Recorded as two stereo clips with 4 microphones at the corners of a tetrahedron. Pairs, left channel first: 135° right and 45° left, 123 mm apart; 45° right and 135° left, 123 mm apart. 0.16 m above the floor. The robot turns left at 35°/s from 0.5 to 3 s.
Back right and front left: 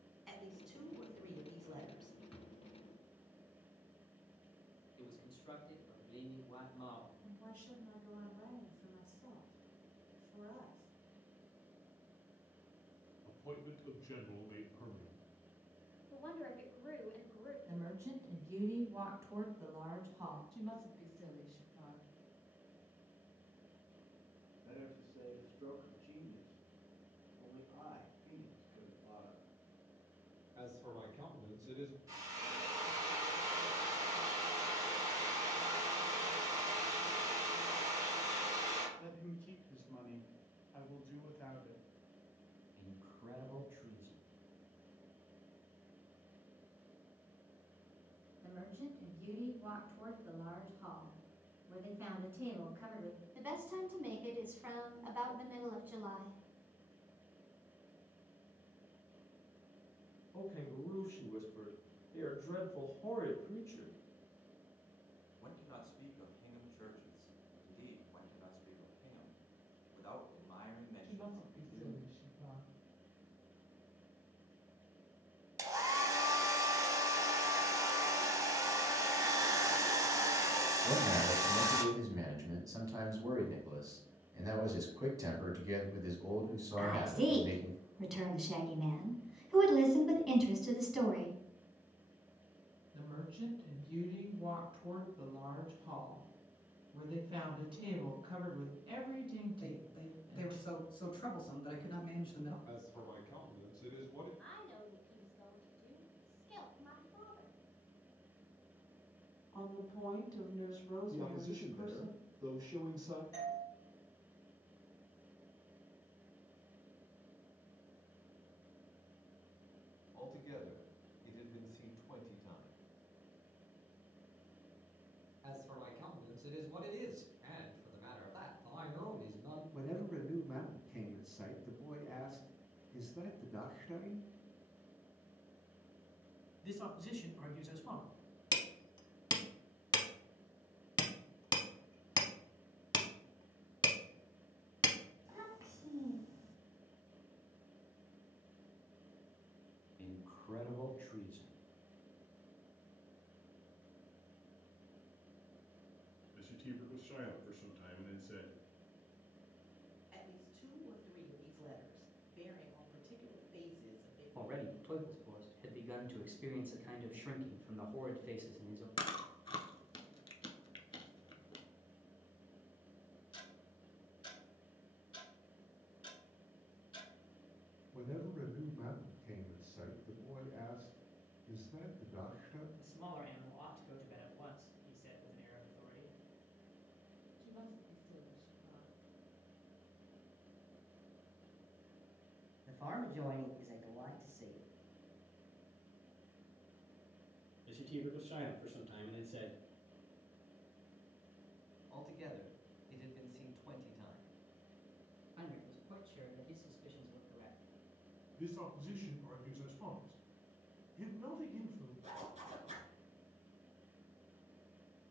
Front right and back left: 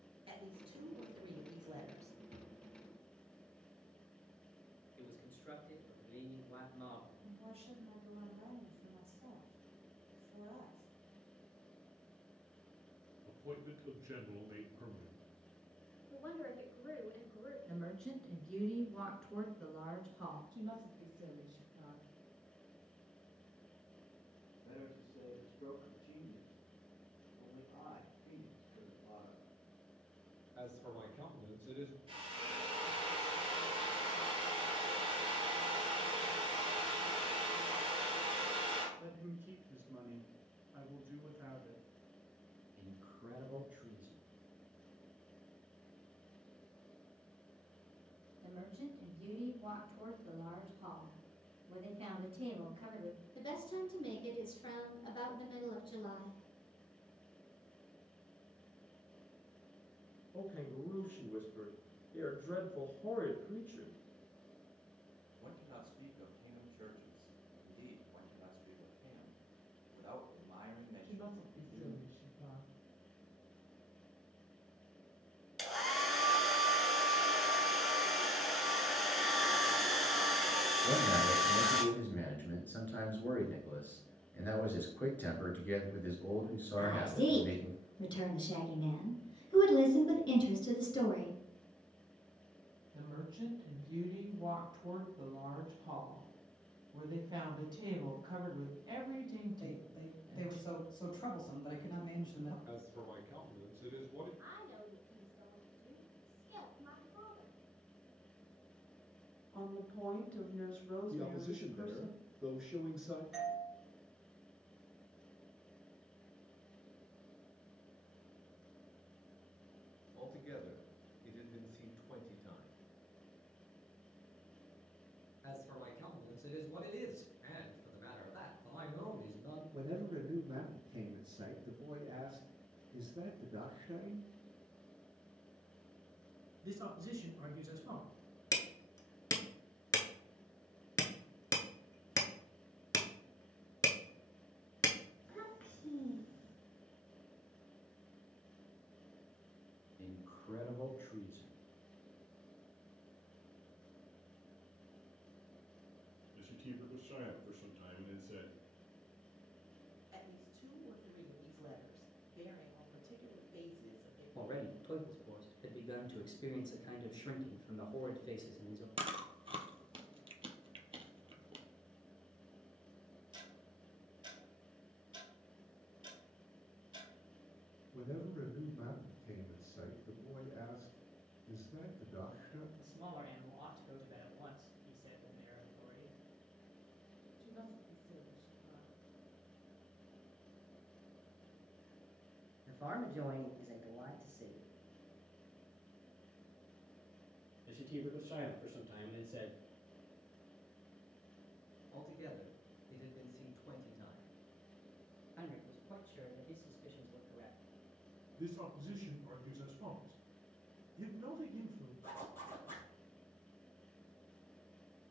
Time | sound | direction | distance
0.3 | a woman speaking | 135° left | 1.5 m
2.3 | a drawer | 140° left | 0.8 m
5.0 | a man speaking | 115° right | 1.4 m
7.2 | a woman speaking | 155° left | 2.5 m
13.2 | a man speaking | straight behind | 1.2 m
16.1 | a woman speaking | 80° right | 1.1 m
17.7 | a woman speaking | 30° left | 1.3 m
20.5 | a woman speaking | 140° left | 1.8 m
24.6 | a man speaking | 10° right | 1.8 m
30.6 | a man speaking | 75° left | 1.9 m
32.1 | a drill | 100° left | 2 m
39.0 | a man speaking | 170° left | 1.0 m
42.8 | a man speaking | 80° left | 1.1 m
48.4 | a woman speaking | 115° left | 2 m
53.4 | a woman speaking | 25° right | 1.3 m
60.3 | a man speaking | 105° right | 1.3 m
65.4 | a man speaking | 175° left | 1.8 m
71.0 | a woman speaking | 10° right | 1.6 m
75.6 | a hair dryer | 45° left | 0.7 m
80.8 | a man speaking | 15° left | 1.5 m
86.8 | a woman speaking | 40° right | 1.5 m
92.9 | a woman speaking | 85° left | 2.5 m
99.6 | a man speaking | 95° right | 1.9 m
102.7 | a man speaking | 170° right | 1.8 m
104.4 | a woman speaking | 150° left | 1.2 m
109.5 | a woman speaking | 115° right | 1.9 m
111.1 | a man speaking | 55° left | 1.3 m
113.3 | a doorbell | 145° right | 2.0 m
120.1 | a man speaking | 115° right | 1.1 m
125.4 | a man speaking | 5° left | 1.3 m
129.7 | a man speaking | 130° left | 1.4 m
136.6 | a man speaking | 130° left | 1.1 m
138.5 | hammering | 95° right | 0.6 m
145.2 | a child speaking | 25° left | 1.2 m
150.0 | a man speaking | 80° right | 1.0 m
156.3 | a man speaking | 145° left | 2 m
160.1 | a woman speaking | 115° left | 1.8 m
164.3 | a man speaking | 25° right | 1.3 m
169.0 | chewing | 175° left | 0.5 m
173.3 | ticking | straight behind | 0.9 m
177.9 | a man speaking | 15° right | 1.6 m
182.8 | a man speaking | 145° left | 1.3 m
187.4 | a woman speaking | 40° left | 1.8 m
192.7 | a man speaking | 85° left | 1.3 m
197.7 | a man speaking | 65° left | 2.5 m
201.9 | a man speaking | 40° right | 1.1 m
205.4 | a man speaking | 25° left | 2.5 m
208.4 | a man speaking | 115° left | 1.2 m
212.0 | a zipper | 25° left | 2.0 m